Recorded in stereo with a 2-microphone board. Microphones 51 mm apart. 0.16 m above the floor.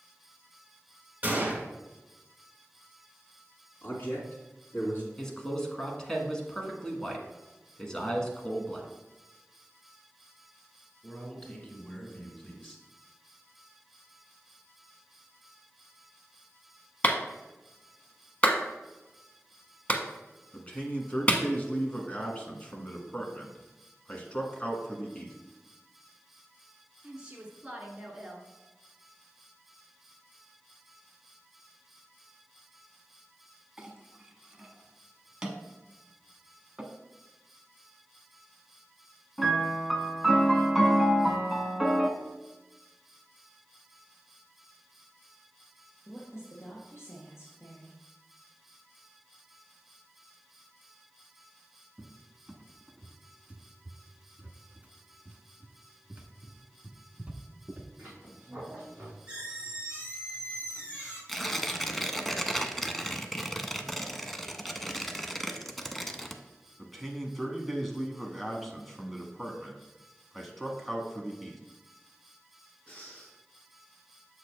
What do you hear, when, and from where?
1.2 s a gunshot: 30° right (ahead or behind), 2 m
3.8 s a man speaking: 45° left (ahead or behind), 2.5 m
5.2 s a man speaking: 15° left (ahead or behind), 1.4 m
11.0 s a man speaking: 35° left (ahead or behind), 2.5 m
17.0 s a clap: 25° left (ahead or behind), 0.9 m
20.5 s a man speaking: 25° left (ahead or behind), 1.3 m
27.0 s a woman speaking: 20° right (ahead or behind), 1.8 m
33.8 s a clink: 15° right (ahead or behind), 0.9 m
39.4 s a piano: centre (ahead or behind), 0.9 m
46.0 s a woman speaking: 60° left (ahead or behind), 3 m
52.0 s a cupboard door: 25° right (ahead or behind), 0.8 m
58.0 s a squeak: 20° right (ahead or behind), 3.5 m
61.3 s tearing paper: 5° left (ahead or behind), 0.5 m
66.8 s a man speaking: centre (ahead or behind), 1.0 m
72.9 s breathing: 25° left (ahead or behind), 2.5 m